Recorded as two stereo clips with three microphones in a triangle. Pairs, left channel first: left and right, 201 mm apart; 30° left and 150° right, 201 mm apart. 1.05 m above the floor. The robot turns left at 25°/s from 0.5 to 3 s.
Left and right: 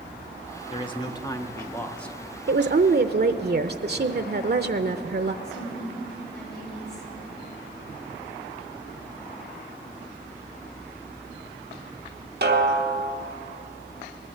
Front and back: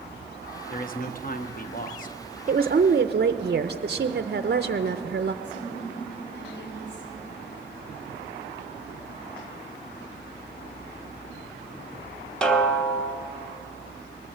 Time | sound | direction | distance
0.7 | a man speaking | 40° left | 0.8 m
2.5 | a woman speaking | 110° right | 0.5 m
5.4 | a woman speaking | 55° left | 4 m
12.4 | a snare drum | 55° right | 1.2 m